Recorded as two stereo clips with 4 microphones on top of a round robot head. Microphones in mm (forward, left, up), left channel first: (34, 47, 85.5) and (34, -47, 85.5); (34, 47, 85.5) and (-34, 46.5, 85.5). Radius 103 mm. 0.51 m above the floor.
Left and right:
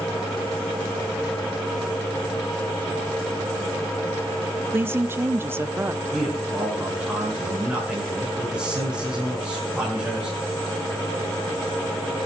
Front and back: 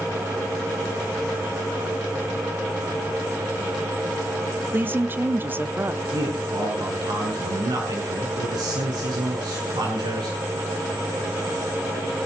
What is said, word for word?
Pleasing changes afoot. We have borrowed our time for nothing but the cynicism of scoundrels.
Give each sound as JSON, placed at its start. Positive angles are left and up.
{"t": 4.7, "sound": "a woman speaking", "azimuth_deg": -140, "distance_m": 1.0}
{"t": 6.1, "sound": "a man speaking", "azimuth_deg": -170, "distance_m": 6.0}